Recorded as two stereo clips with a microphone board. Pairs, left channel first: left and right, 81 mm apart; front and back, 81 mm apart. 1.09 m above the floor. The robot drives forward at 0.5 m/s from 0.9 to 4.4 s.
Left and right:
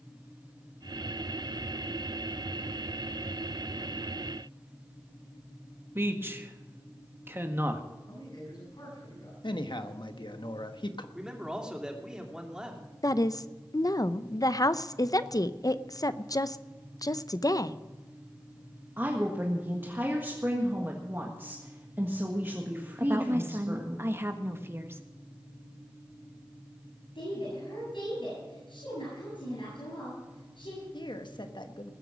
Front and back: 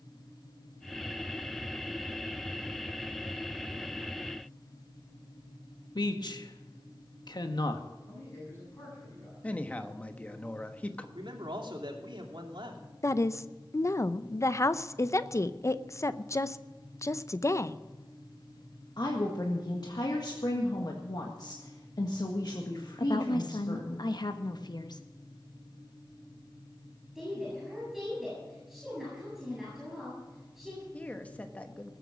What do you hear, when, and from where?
6.0 s a man speaking: 30° right, 1.6 m
8.1 s a man speaking: 55° left, 7.5 m
9.4 s a man speaking: 75° left, 1.1 m
11.2 s a man speaking: 170° right, 3 m
13.0 s a woman speaking: 50° left, 0.6 m
19.0 s a woman speaking: 25° right, 1.6 m
23.0 s a woman speaking: 30° right, 1.2 m
27.1 s a woman speaking: 90° left, 8 m
30.9 s a woman speaking: 70° left, 1.3 m